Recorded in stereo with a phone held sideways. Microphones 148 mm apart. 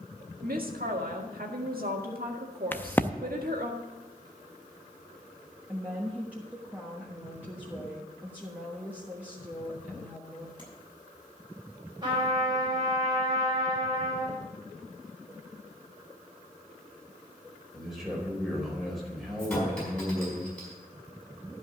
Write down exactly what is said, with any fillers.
Miss Carlyle, having resolved upon her course, quitted her own. And then he took the crown and went his way, and Sir Malleus lay still and had no effect. In this chapter, we are now asking how long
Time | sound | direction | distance
0.4 | a woman speaking | 75° right (ahead or behind) | 1.8 m
2.7 | a crack | 15° left (ahead or behind) | 0.6 m
5.7 | a woman speaking | 10° right (ahead or behind) | 1.4 m
10.6 | tapping | 30° right (ahead or behind) | 5.5 m
12.0 | a trumpet | 30° right (ahead or behind) | 5.5 m
17.7 | a man speaking | centre (ahead or behind) | 4.5 m
19.4 | a clink | 5° left (ahead or behind) | 5 m